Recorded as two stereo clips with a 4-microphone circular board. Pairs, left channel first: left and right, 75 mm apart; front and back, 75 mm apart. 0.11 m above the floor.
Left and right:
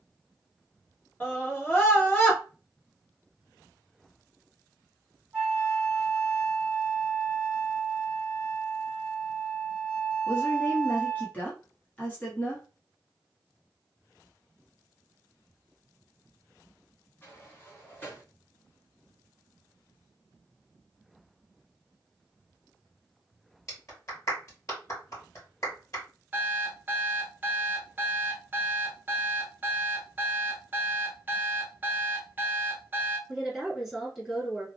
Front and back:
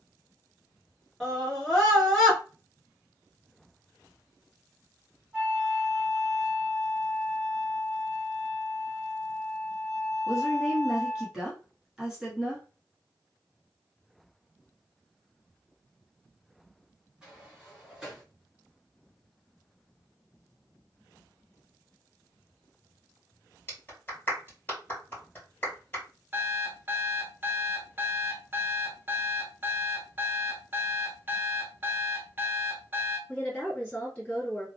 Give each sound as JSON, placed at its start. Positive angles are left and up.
{"t": 1.2, "sound": "a scream", "azimuth_deg": 85, "distance_m": 1.6}
{"t": 5.3, "sound": "a flute", "azimuth_deg": -135, "distance_m": 1.2}
{"t": 10.3, "sound": "a woman speaking", "azimuth_deg": 110, "distance_m": 1.1}
{"t": 17.2, "sound": "a sliding door", "azimuth_deg": 110, "distance_m": 1.3}
{"t": 23.7, "sound": "a clap", "azimuth_deg": 55, "distance_m": 1.9}
{"t": 26.3, "sound": "an alarm clock", "azimuth_deg": -135, "distance_m": 0.6}
{"t": 33.3, "sound": "a woman speaking", "azimuth_deg": 0, "distance_m": 1.4}